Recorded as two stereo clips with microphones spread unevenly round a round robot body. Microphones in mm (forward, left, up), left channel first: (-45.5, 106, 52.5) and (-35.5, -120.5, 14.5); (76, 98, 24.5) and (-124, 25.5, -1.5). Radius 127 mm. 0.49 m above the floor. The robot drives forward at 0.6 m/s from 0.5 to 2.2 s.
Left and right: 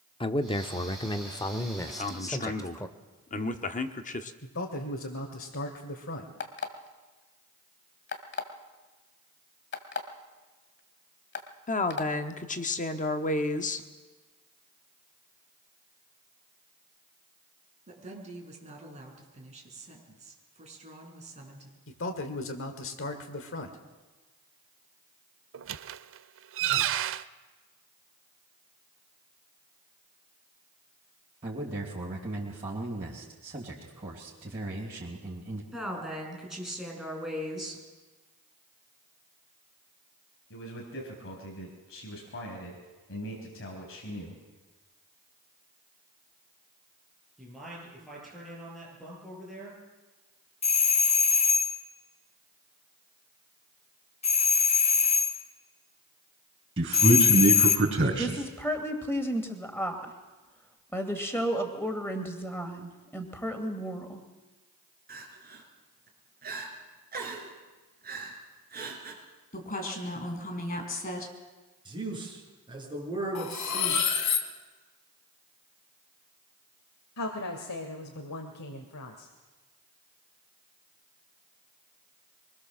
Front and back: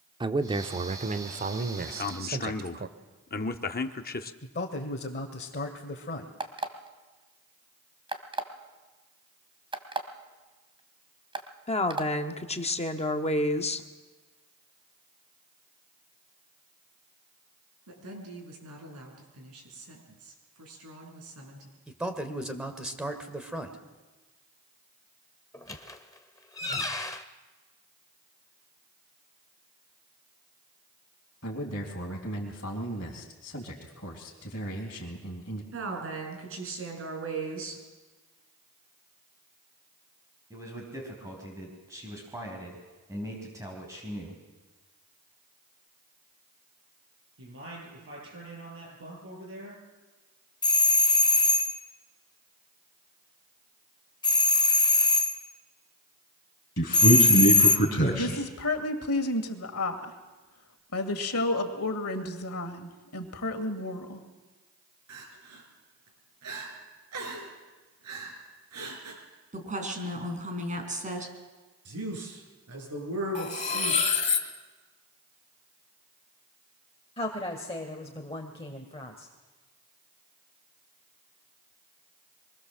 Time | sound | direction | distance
0.2 | a man speaking | 160° left | 1.0 m
1.9 | a man speaking | 35° left | 1.2 m
4.4 | a man speaking | 60° left | 2 m
6.4 | an alarm clock | 135° left | 2 m
11.7 | a woman speaking | 60° left | 1.4 m
17.9 | a woman speaking | 145° right | 6.5 m
21.9 | a man speaking | 115° left | 2 m
25.5 | a squeak | 60° right | 0.7 m
31.4 | a man speaking | 25° right | 3 m
35.7 | a woman speaking | 175° right | 6.5 m
40.5 | a man speaking | 125° left | 4.5 m
47.4 | a man speaking | straight behind | 9 m
50.6 | a doorbell | 65° left | 1.6 m
56.8 | a man speaking | 25° right | 4 m
58.2 | a woman speaking | 10° left | 2.5 m
65.1 | crying | 135° right | 5.5 m
69.5 | a woman speaking | 145° left | 5 m
71.8 | a man speaking | 155° right | 8.5 m
73.3 | cutlery clinking | 75° left | 2.5 m
77.2 | a woman speaking | 85° left | 2.5 m